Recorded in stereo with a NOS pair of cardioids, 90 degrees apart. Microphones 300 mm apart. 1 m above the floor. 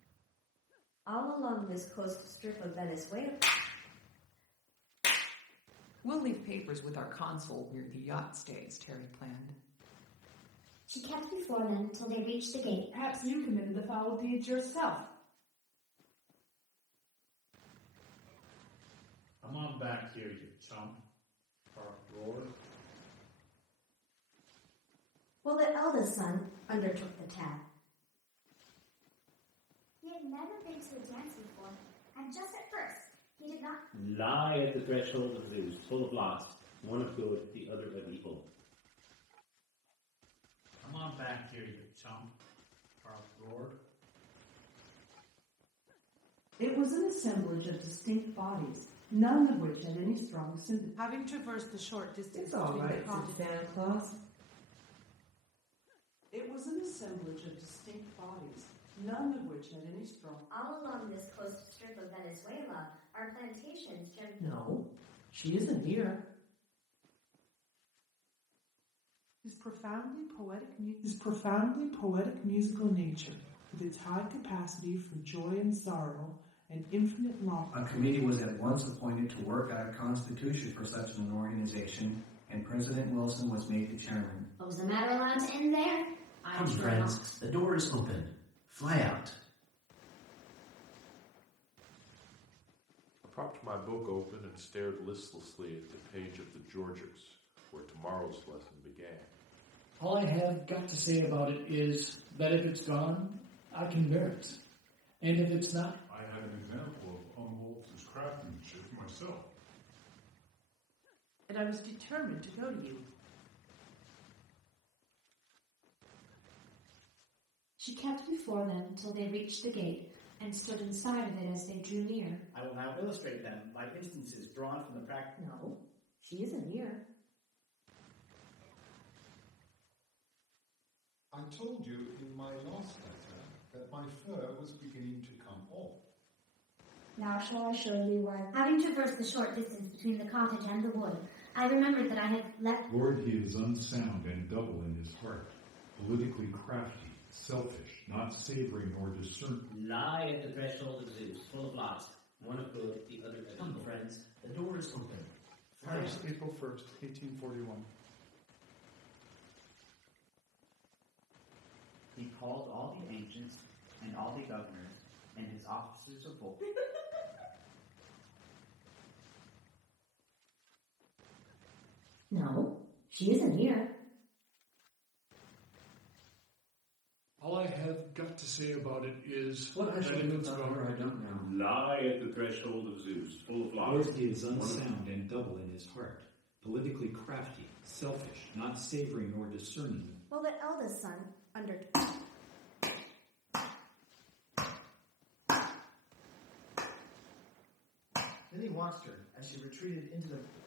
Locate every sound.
1.1 s a woman speaking: 10° left, 0.9 m
3.4 s a crack: 35° left, 0.6 m
6.0 s a woman speaking: 65° left, 0.5 m
10.9 s a woman speaking: 25° left, 1.4 m
12.9 s a woman speaking: 20° left, 1.1 m
19.4 s a man speaking: 15° right, 1.5 m
25.4 s a woman speaking: 60° left, 0.8 m
30.0 s a woman speaking: 10° left, 1.8 m
33.9 s a man speaking: 25° left, 0.5 m
40.8 s a man speaking: 10° left, 1.9 m
46.6 s a woman speaking: 35° right, 1.0 m
51.0 s a woman speaking: straight ahead, 0.6 m
52.3 s a woman speaking: 35° right, 0.5 m
56.3 s a woman speaking: straight ahead, 1.6 m
60.5 s a woman speaking: 10° left, 1.9 m
64.4 s a woman speaking: 55° left, 0.8 m
69.4 s a woman speaking: 5° right, 0.8 m
71.0 s a woman speaking: 20° left, 0.6 m
77.7 s a man speaking: 10° left, 1.9 m
84.6 s a woman speaking: 55° right, 1.6 m
86.5 s a man speaking: straight ahead, 1.9 m
93.2 s a man speaking: straight ahead, 0.5 m
100.0 s a man speaking: 15° right, 1.2 m
106.1 s a man speaking: 65° right, 1.0 m
111.5 s a woman speaking: 60° right, 0.6 m
117.8 s a woman speaking: 65° right, 1.3 m
122.5 s a man speaking: 45° left, 1.0 m
125.4 s a woman speaking: 10° right, 1.3 m
131.3 s a man speaking: straight ahead, 1.9 m
137.2 s a woman speaking: 55° right, 0.9 m
138.5 s a woman speaking: 35° right, 0.9 m
142.9 s a man speaking: 55° right, 0.8 m
149.7 s a man speaking: 35° left, 1.3 m
153.6 s a man speaking: 25° left, 1.2 m
155.8 s a man speaking: straight ahead, 0.6 m
162.2 s a man speaking: 10° right, 0.8 m
166.6 s a giggle: 50° left, 1.1 m
172.3 s a woman speaking: 65° right, 1.3 m
177.4 s a man speaking: 65° right, 0.6 m
179.8 s a man speaking: 20° right, 0.8 m
181.3 s a man speaking: 35° right, 1.3 m
183.8 s a man speaking: 60° right, 1.4 m
190.3 s a woman speaking: 60° right, 0.5 m
191.9 s a clap: 10° right, 0.6 m
198.5 s a man speaking: 30° left, 1.1 m